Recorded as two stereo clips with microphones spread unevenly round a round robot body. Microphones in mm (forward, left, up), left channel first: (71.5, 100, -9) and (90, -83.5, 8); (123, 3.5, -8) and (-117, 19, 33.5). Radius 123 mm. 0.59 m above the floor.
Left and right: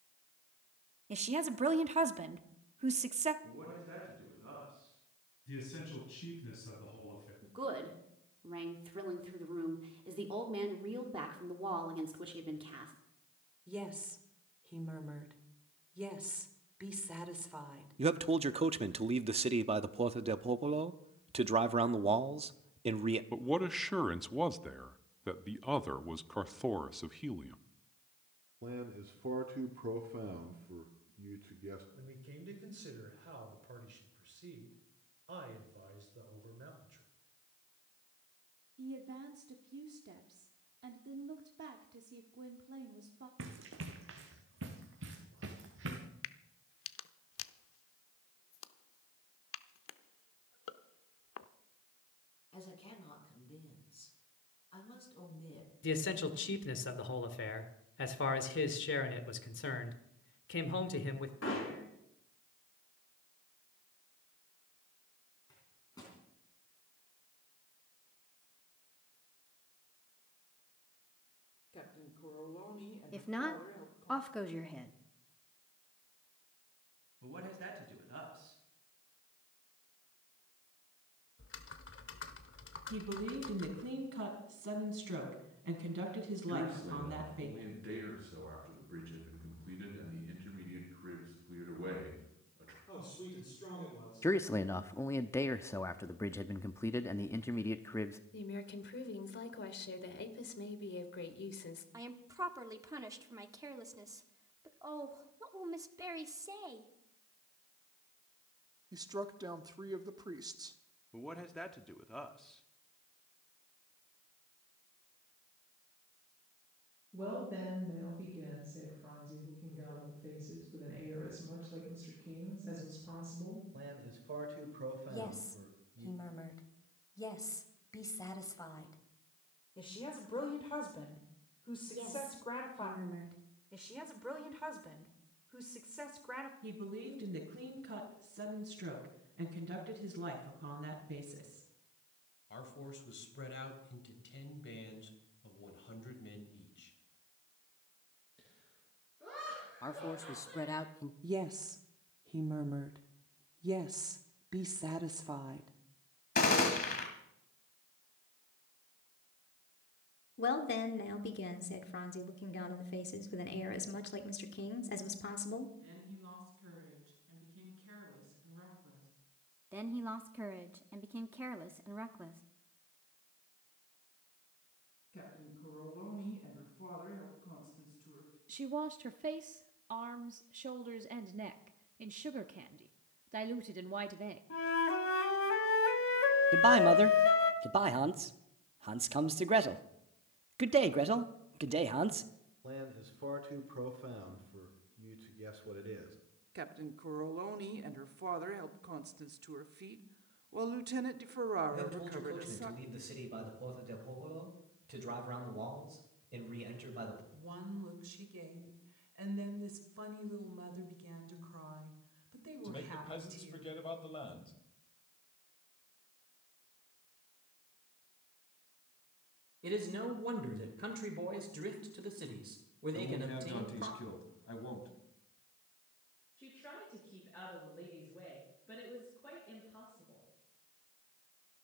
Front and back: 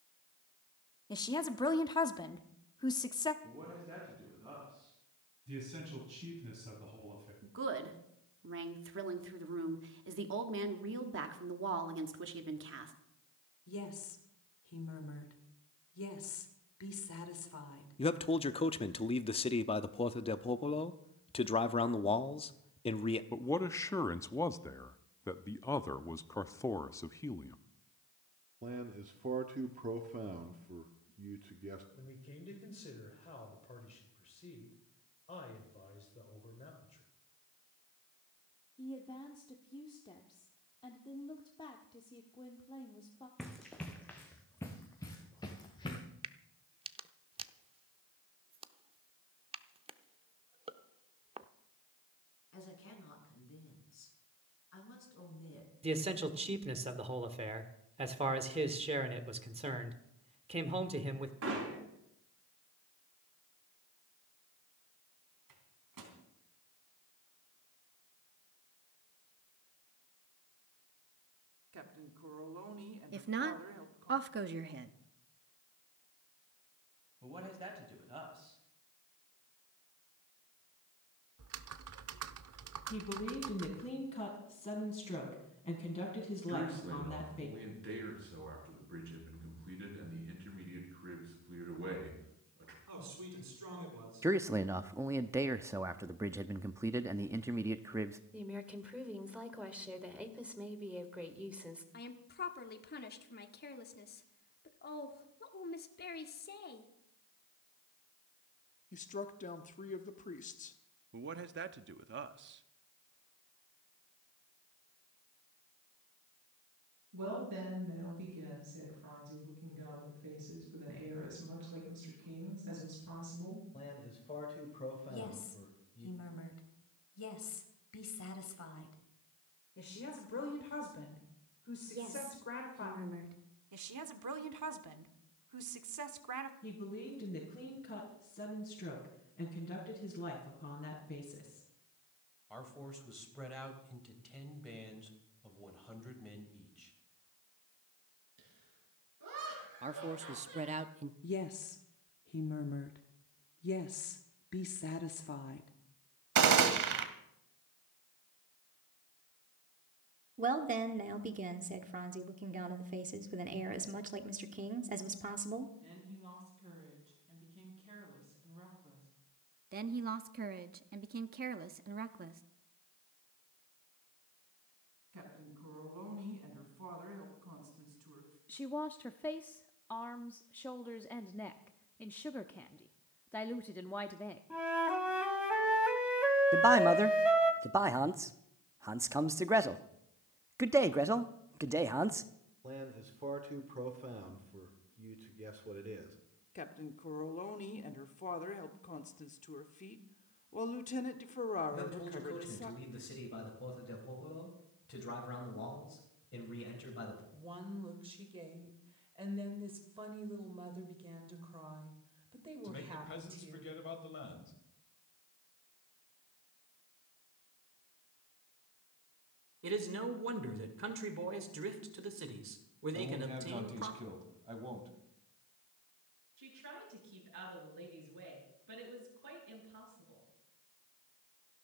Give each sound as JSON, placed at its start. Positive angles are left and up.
{"t": 1.1, "sound": "a woman speaking", "azimuth_deg": -50, "distance_m": 0.9}
{"t": 3.4, "sound": "a man speaking", "azimuth_deg": -110, "distance_m": 6.5}
{"t": 5.5, "sound": "a man speaking", "azimuth_deg": 110, "distance_m": 4.0}
{"t": 7.4, "sound": "a woman speaking", "azimuth_deg": -150, "distance_m": 1.5}
{"t": 13.7, "sound": "a woman speaking", "azimuth_deg": 0, "distance_m": 2.5}
{"t": 18.0, "sound": "a man speaking", "azimuth_deg": -40, "distance_m": 0.7}
{"t": 23.3, "sound": "a man speaking", "azimuth_deg": 15, "distance_m": 0.6}
{"t": 28.6, "sound": "a man speaking", "azimuth_deg": -125, "distance_m": 1.0}
{"t": 31.9, "sound": "a man speaking", "azimuth_deg": -65, "distance_m": 2.5}
{"t": 38.8, "sound": "a woman speaking", "azimuth_deg": -65, "distance_m": 1.2}
{"t": 43.4, "sound": "running footsteps", "azimuth_deg": -95, "distance_m": 2.5}
{"t": 46.2, "sound": "a crack", "azimuth_deg": 105, "distance_m": 0.6}
{"t": 52.5, "sound": "a woman speaking", "azimuth_deg": 35, "distance_m": 6.0}
{"t": 55.8, "sound": "a man speaking", "azimuth_deg": 105, "distance_m": 1.4}
{"t": 61.4, "sound": "hammering", "azimuth_deg": 140, "distance_m": 6.0}
{"t": 65.5, "sound": "a microwave", "azimuth_deg": 170, "distance_m": 4.0}
{"t": 71.7, "sound": "a woman speaking", "azimuth_deg": 155, "distance_m": 1.9}
{"t": 73.1, "sound": "a woman speaking", "azimuth_deg": 170, "distance_m": 0.8}
{"t": 77.2, "sound": "a man speaking", "azimuth_deg": -115, "distance_m": 4.0}
{"t": 81.4, "sound": "typing on a keyboard", "azimuth_deg": 145, "distance_m": 0.6}
{"t": 82.9, "sound": "a woman speaking", "azimuth_deg": -70, "distance_m": 5.0}
{"t": 86.5, "sound": "a man speaking", "azimuth_deg": -135, "distance_m": 7.5}
{"t": 92.9, "sound": "a man speaking", "azimuth_deg": 170, "distance_m": 8.0}
{"t": 94.2, "sound": "a man speaking", "azimuth_deg": 90, "distance_m": 0.6}
{"t": 98.3, "sound": "a woman speaking", "azimuth_deg": 85, "distance_m": 1.9}
{"t": 101.9, "sound": "a woman speaking", "azimuth_deg": -10, "distance_m": 1.6}
{"t": 108.9, "sound": "a woman speaking", "azimuth_deg": -15, "distance_m": 1.0}
{"t": 111.1, "sound": "a man speaking", "azimuth_deg": 175, "distance_m": 0.8}
{"t": 117.1, "sound": "a woman speaking", "azimuth_deg": -165, "distance_m": 9.5}
{"t": 123.7, "sound": "a man speaking", "azimuth_deg": -70, "distance_m": 2.5}
{"t": 125.1, "sound": "a woman speaking", "azimuth_deg": 25, "distance_m": 3.0}
{"t": 129.8, "sound": "a woman speaking", "azimuth_deg": 35, "distance_m": 2.0}
{"t": 131.9, "sound": "a woman speaking", "azimuth_deg": -130, "distance_m": 2.5}
{"t": 133.7, "sound": "a woman speaking", "azimuth_deg": -175, "distance_m": 1.5}
{"t": 136.6, "sound": "a woman speaking", "azimuth_deg": -65, "distance_m": 4.5}
{"t": 142.5, "sound": "a man speaking", "azimuth_deg": 85, "distance_m": 3.5}
{"t": 148.4, "sound": "laughter", "azimuth_deg": -175, "distance_m": 7.0}
{"t": 149.8, "sound": "a man speaking", "azimuth_deg": 130, "distance_m": 0.7}
{"t": 151.2, "sound": "a woman speaking", "azimuth_deg": -15, "distance_m": 0.8}
{"t": 156.3, "sound": "a gunshot", "azimuth_deg": 155, "distance_m": 1.7}
{"t": 160.4, "sound": "a woman speaking", "azimuth_deg": 115, "distance_m": 1.2}
{"t": 165.8, "sound": "a woman speaking", "azimuth_deg": -115, "distance_m": 8.5}
{"t": 169.7, "sound": "a woman speaking", "azimuth_deg": -165, "distance_m": 0.6}
{"t": 175.1, "sound": "a woman speaking", "azimuth_deg": 155, "distance_m": 6.5}
{"t": 178.5, "sound": "a woman speaking", "azimuth_deg": -70, "distance_m": 0.6}
{"t": 184.5, "sound": "a flute", "azimuth_deg": 90, "distance_m": 1.2}
{"t": 186.5, "sound": "a man speaking", "azimuth_deg": -100, "distance_m": 0.6}
{"t": 192.6, "sound": "a man speaking", "azimuth_deg": -120, "distance_m": 1.8}
{"t": 196.6, "sound": "a woman speaking", "azimuth_deg": -55, "distance_m": 1.1}
{"t": 201.7, "sound": "a man speaking", "azimuth_deg": -50, "distance_m": 4.0}
{"t": 207.3, "sound": "a woman speaking", "azimuth_deg": -110, "distance_m": 2.5}
{"t": 212.6, "sound": "a man speaking", "azimuth_deg": 35, "distance_m": 4.0}
{"t": 219.6, "sound": "a man speaking", "azimuth_deg": -140, "distance_m": 2.0}
{"t": 222.9, "sound": "a man speaking", "azimuth_deg": 110, "distance_m": 3.0}
{"t": 226.4, "sound": "a woman speaking", "azimuth_deg": 180, "distance_m": 8.5}